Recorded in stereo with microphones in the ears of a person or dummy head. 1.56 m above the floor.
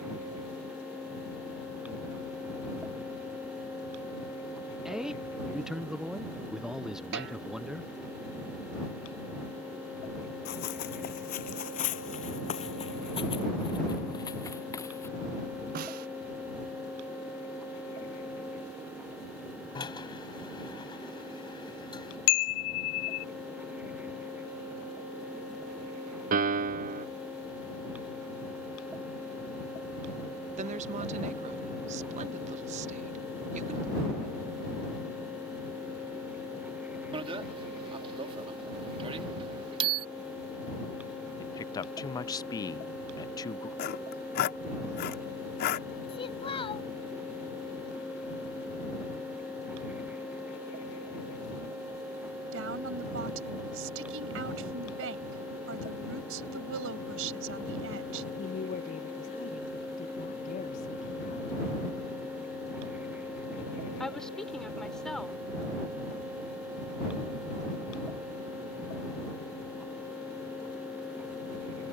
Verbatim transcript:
Eh? Returned the boy, with all his might of wonder. Then there's Montenegro. Splendid little state. You could... Wanna do it? I'll go for it. Ready? It picked up too much speed at too... Down on the bottom, sticking out from the bank, are the roots of the willow bushes on the edge. He knew where David was hiding, but did not dare to seek him. I was speaking of myself.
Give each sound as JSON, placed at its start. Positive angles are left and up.
{"t": 4.8, "sound": "a man speaking", "side_deg": -5}
{"t": 7.1, "sound": "a snare drum", "side_deg": -60}
{"t": 10.4, "sound": "running footsteps", "side_deg": 60}
{"t": 15.8, "sound": "a snare drum", "side_deg": -50}
{"t": 19.8, "sound": "a drill", "side_deg": 25}
{"t": 22.3, "sound": "a chime", "side_deg": 75}
{"t": 26.3, "sound": "a piano", "side_deg": -45}
{"t": 30.6, "sound": "a woman speaking", "side_deg": -40}
{"t": 37.1, "sound": "a bicycle bell", "side_deg": -30}
{"t": 41.4, "sound": "a man speaking", "side_deg": 20}
{"t": 43.8, "sound": "sawing", "side_deg": 55}
{"t": 46.1, "sound": "a child speaking", "side_deg": 30}
{"t": 52.5, "sound": "a woman speaking", "side_deg": -75}
{"t": 58.4, "sound": "a woman speaking", "side_deg": 45}
{"t": 64.0, "sound": "a woman speaking", "side_deg": 5}